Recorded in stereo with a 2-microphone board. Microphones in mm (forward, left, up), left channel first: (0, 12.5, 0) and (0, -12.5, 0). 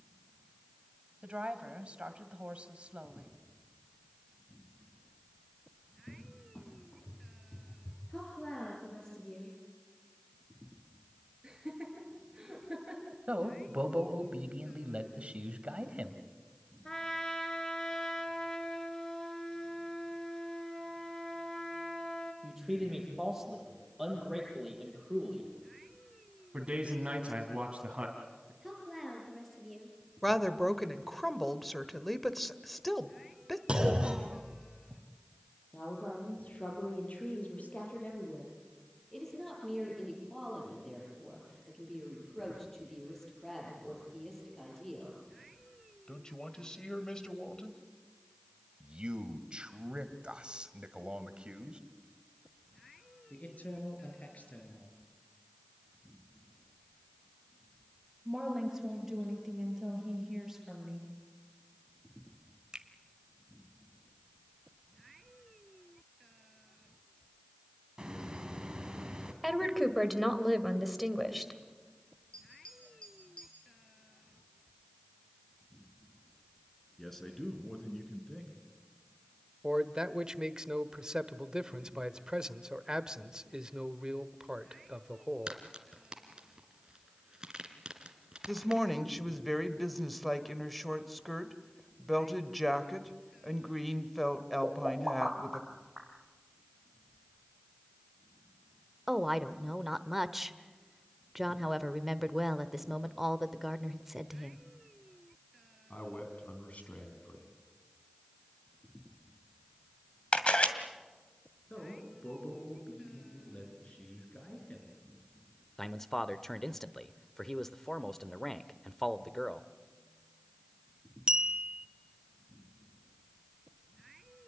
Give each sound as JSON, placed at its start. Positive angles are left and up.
{"t": 1.2, "sound": "a woman speaking", "side_deg": -50, "distance_m": 2.0}
{"t": 6.1, "sound": "a cupboard door", "side_deg": 65, "distance_m": 6.0}
{"t": 8.1, "sound": "a woman speaking", "side_deg": 40, "distance_m": 6.0}
{"t": 11.4, "sound": "laughter", "side_deg": -20, "distance_m": 6.5}
{"t": 13.3, "sound": "a man speaking", "side_deg": -60, "distance_m": 2.5}
{"t": 16.9, "sound": "a trumpet", "side_deg": 20, "distance_m": 2.5}
{"t": 22.4, "sound": "a man speaking", "side_deg": -5, "distance_m": 9.5}
{"t": 26.5, "sound": "a man speaking", "side_deg": -40, "distance_m": 3.0}
{"t": 28.6, "sound": "a woman speaking", "side_deg": 0, "distance_m": 6.5}
{"t": 30.2, "sound": "a woman speaking", "side_deg": 5, "distance_m": 1.2}
{"t": 33.7, "sound": "a clunk", "side_deg": -35, "distance_m": 3.5}
{"t": 35.7, "sound": "a woman speaking", "side_deg": 70, "distance_m": 8.0}
{"t": 39.1, "sound": "a woman speaking", "side_deg": 10, "distance_m": 10.0}
{"t": 46.1, "sound": "a man speaking", "side_deg": 30, "distance_m": 2.5}
{"t": 48.8, "sound": "a man speaking", "side_deg": -40, "distance_m": 2.0}
{"t": 53.3, "sound": "a man speaking", "side_deg": 80, "distance_m": 5.0}
{"t": 58.2, "sound": "a woman speaking", "side_deg": -10, "distance_m": 9.5}
{"t": 62.7, "sound": "a finger snap", "side_deg": -30, "distance_m": 1.6}
{"t": 68.0, "sound": "a hiss", "side_deg": -30, "distance_m": 3.0}
{"t": 69.4, "sound": "a woman speaking", "side_deg": 0, "distance_m": 2.0}
{"t": 72.3, "sound": "tapping", "side_deg": 40, "distance_m": 5.0}
{"t": 77.0, "sound": "a man speaking", "side_deg": 15, "distance_m": 4.5}
{"t": 79.6, "sound": "a man speaking", "side_deg": -30, "distance_m": 1.1}
{"t": 85.5, "sound": "a crack", "side_deg": -30, "distance_m": 2.5}
{"t": 88.5, "sound": "a woman speaking", "side_deg": 0, "distance_m": 1.3}
{"t": 94.6, "sound": "a pop", "side_deg": 10, "distance_m": 5.0}
{"t": 99.1, "sound": "a woman speaking", "side_deg": -10, "distance_m": 1.0}
{"t": 105.9, "sound": "a man speaking", "side_deg": 65, "distance_m": 4.0}
{"t": 110.3, "sound": "a camera shutter", "side_deg": 50, "distance_m": 2.0}
{"t": 111.7, "sound": "a man speaking", "side_deg": 60, "distance_m": 7.0}
{"t": 115.8, "sound": "a man speaking", "side_deg": 15, "distance_m": 0.9}
{"t": 121.3, "sound": "a clink", "side_deg": -35, "distance_m": 0.6}